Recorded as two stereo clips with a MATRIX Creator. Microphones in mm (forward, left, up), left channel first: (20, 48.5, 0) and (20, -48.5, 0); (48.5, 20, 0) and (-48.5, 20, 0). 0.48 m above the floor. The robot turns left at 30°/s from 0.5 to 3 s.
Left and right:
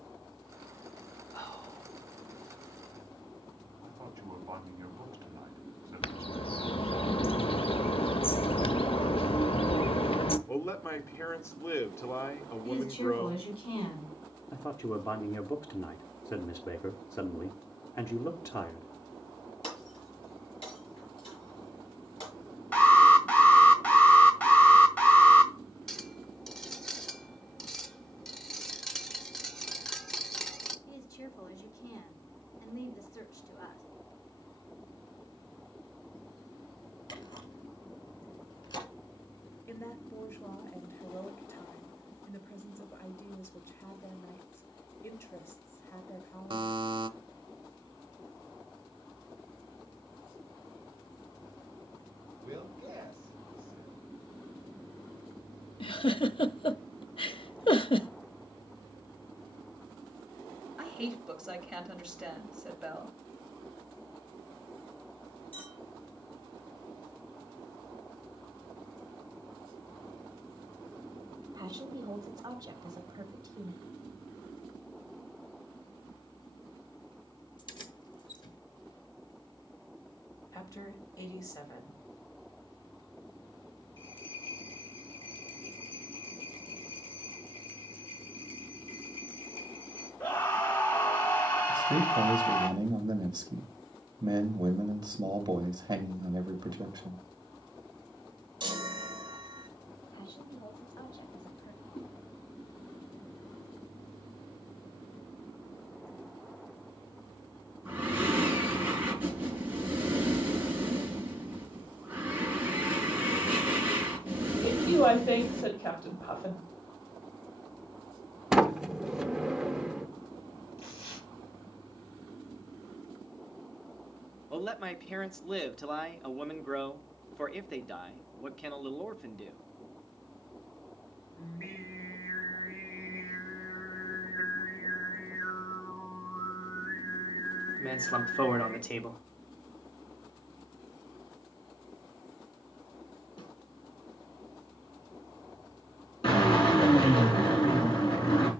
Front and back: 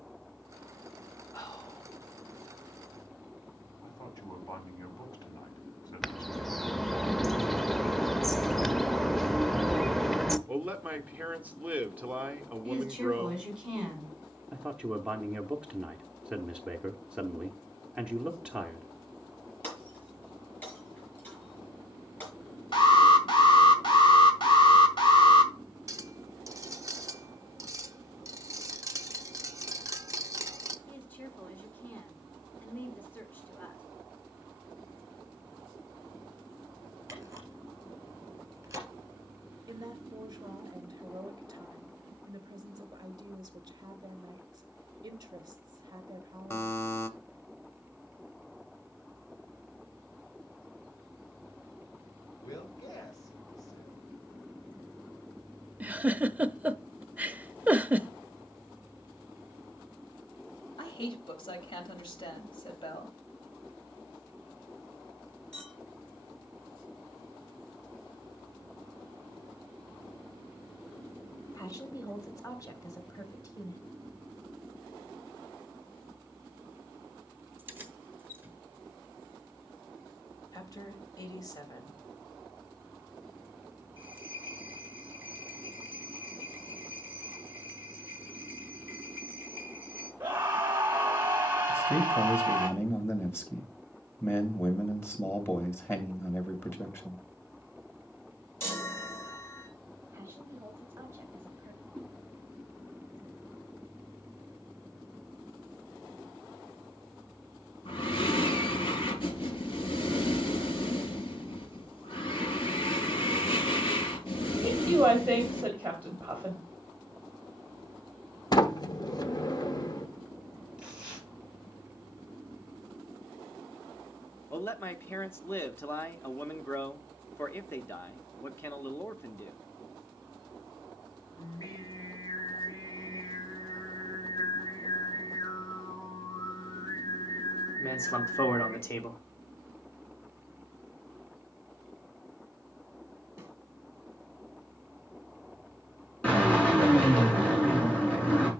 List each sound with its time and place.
1.3 s whispering: 40° left, 1.1 m; by 1.9 s 25° left, 1.1 m
3.8 s a man speaking: 40° right, 2.5 m
6.0 s a bird: 90° left, 0.5 m
10.5 s a man speaking: 120° left, 0.8 m
12.6 s a woman speaking: 100° left, 5.5 m
14.5 s a man speaking: 110° left, 0.8 m
19.6 s breaking glass: 70° left, 6.5 m
22.7 s an alarm: 15° left, 1.6 m
25.9 s a clink: 170° left, 0.6 m
30.9 s a woman speaking: 60° left, 1.5 m
37.1 s a camera shutter: 120° left, 3.5 m
39.7 s a woman speaking: 140° left, 1.6 m
46.5 s a buzzer: 60° right, 0.7 m
52.4 s a man speaking: 30° right, 1.9 m
55.8 s a giggle: 105° left, 0.5 m
60.8 s a woman speaking: 10° right, 2 m
65.5 s a clink: 80° left, 7 m
71.5 s a woman speaking: 45° right, 2 m
77.6 s keys jangling: 115° left, 1.2 m
80.5 s a woman speaking: 45° left, 2.5 m
84.0 s a bell: 115° left, 2.5 m
90.2 s a scream: 110° left, 2 m
91.7 s a man speaking: 60° right, 2.5 m
98.6 s a chime: 60° right, 2.5 m
100.1 s a woman speaking: 115° left, 2.5 m
101.9 s a whoosh: 80° left, 6.5 m
107.8 s breathing: 20° right, 3 m
114.6 s a woman speaking: 110° left, 2.5 m
118.5 s a sliding door: 10° right, 0.7 m
120.8 s tearing paper: 100° left, 6 m
124.5 s a man speaking: 10° left, 0.8 m
131.4 s singing: 40° left, 2.5 m
137.8 s a man speaking: 25° left, 1.1 m
143.4 s a snare drum: 115° left, 1.7 m
146.2 s a drill: 75° left, 6 m